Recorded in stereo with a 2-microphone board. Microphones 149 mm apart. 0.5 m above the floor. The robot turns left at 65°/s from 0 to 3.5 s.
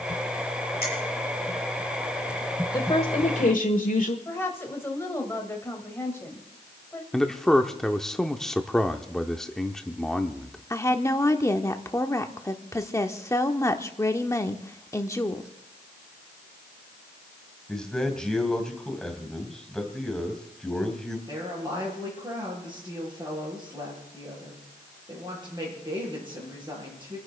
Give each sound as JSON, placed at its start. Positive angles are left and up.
{"t": 0.8, "sound": "a finger snap", "side_deg": 80, "distance_m": 9.5}
{"t": 2.7, "sound": "a woman speaking", "azimuth_deg": 150, "distance_m": 1.5}
{"t": 4.2, "sound": "a woman speaking", "side_deg": 15, "distance_m": 3.0}
{"t": 7.1, "sound": "a man speaking", "side_deg": 5, "distance_m": 0.9}
{"t": 10.7, "sound": "a woman speaking", "side_deg": 20, "distance_m": 1.1}
{"t": 17.7, "sound": "a man speaking", "side_deg": 5, "distance_m": 2.5}
{"t": 21.3, "sound": "a woman speaking", "side_deg": -30, "distance_m": 9.5}